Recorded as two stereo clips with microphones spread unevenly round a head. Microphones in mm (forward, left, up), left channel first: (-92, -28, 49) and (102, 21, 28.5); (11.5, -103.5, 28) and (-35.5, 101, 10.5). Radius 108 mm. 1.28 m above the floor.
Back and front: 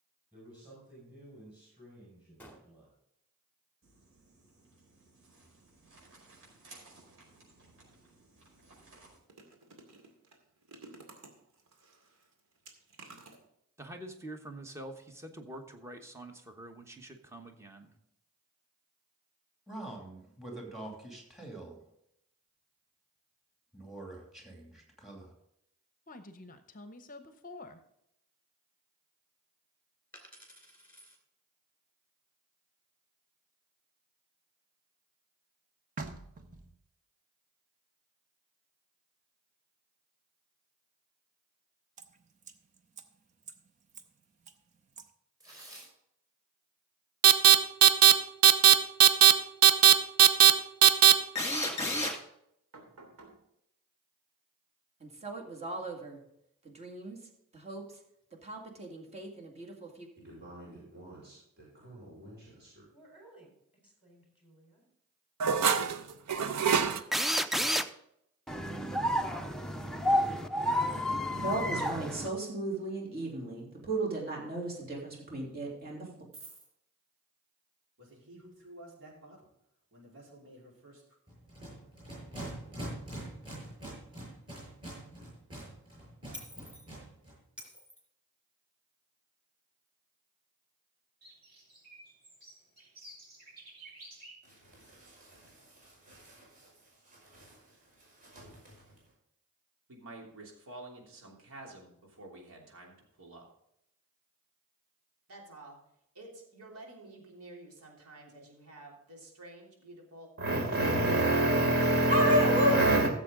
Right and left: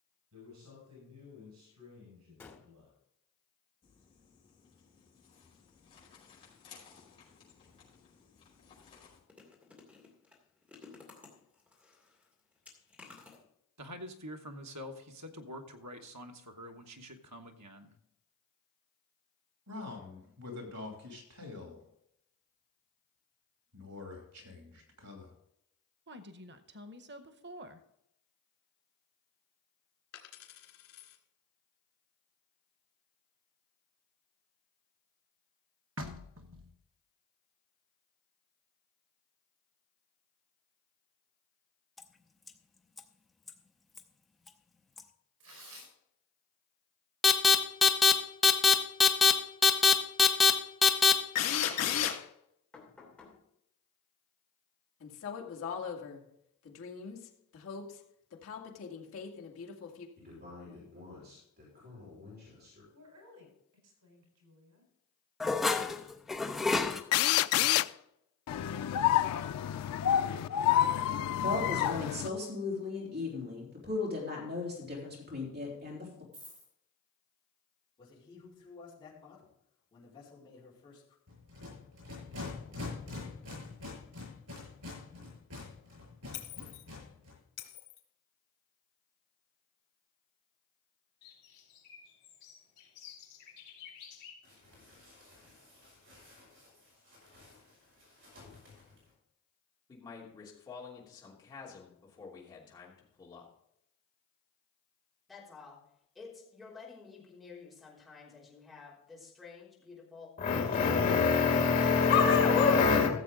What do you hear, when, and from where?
0.3 s a man speaking: 100° left, 5.5 m
2.4 s a gunshot: 120° right, 0.8 m
3.8 s crumpling: 10° right, 5 m
9.3 s chewing: 20° left, 2 m
13.8 s a man speaking: 95° left, 1.1 m
19.7 s a man speaking: 105° left, 2.5 m
26.1 s a woman speaking: 145° left, 0.7 m
30.1 s a dropped coin: 85° right, 2.5 m
36.0 s knocking: 70° left, 1.1 m
42.0 s dripping: straight ahead, 0.6 m
45.4 s tearing paper: 90° left, 5 m
47.2 s an alarm: 15° left, 0.8 m
51.4 s a drill: 90° right, 2 m
52.7 s knocking: 5° left, 3 m
55.0 s a woman speaking: 45° right, 2 m
60.2 s a man speaking: 55° left, 5 m
62.9 s a woman speaking: 100° left, 4 m
65.4 s dishes clattering: 10° left, 0.7 m
67.1 s a drill: 70° right, 0.5 m
68.5 s a scream: 75° right, 0.6 m
71.3 s a woman speaking: 60° left, 3.5 m
76.3 s a dropped coin: 45° left, 5.5 m
78.0 s a man speaking: 10° right, 4.5 m
81.3 s a rattle: 85° left, 8 m
86.3 s breaking glass: 70° right, 3 m
91.2 s a bird: 30° right, 4.5 m
94.4 s crumpling: 65° left, 5.5 m
99.9 s a man speaking: 5° right, 3 m
105.3 s a woman speaking: 15° left, 3.5 m
110.4 s a drill: 30° right, 2 m
112.1 s a dog barking: 35° right, 4.5 m